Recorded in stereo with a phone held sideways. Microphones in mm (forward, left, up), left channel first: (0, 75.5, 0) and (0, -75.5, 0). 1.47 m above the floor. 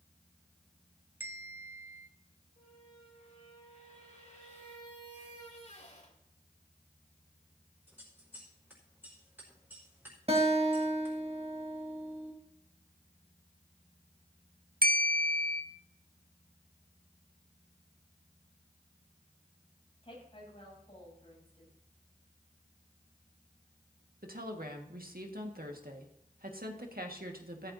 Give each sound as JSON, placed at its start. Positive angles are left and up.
{"t": 1.2, "sound": "a bell", "side_deg": -15, "distance_m": 1.4}
{"t": 2.6, "sound": "a squeak", "side_deg": 55, "distance_m": 3.0}
{"t": 7.9, "sound": "scissors", "side_deg": -15, "distance_m": 4.0}
{"t": 10.3, "sound": "a guitar", "side_deg": -40, "distance_m": 1.8}
{"t": 14.8, "sound": "a bell", "side_deg": -70, "distance_m": 1.5}
{"t": 20.0, "sound": "a woman speaking", "side_deg": 40, "distance_m": 7.5}
{"t": 24.2, "sound": "a woman speaking", "side_deg": -75, "distance_m": 1.7}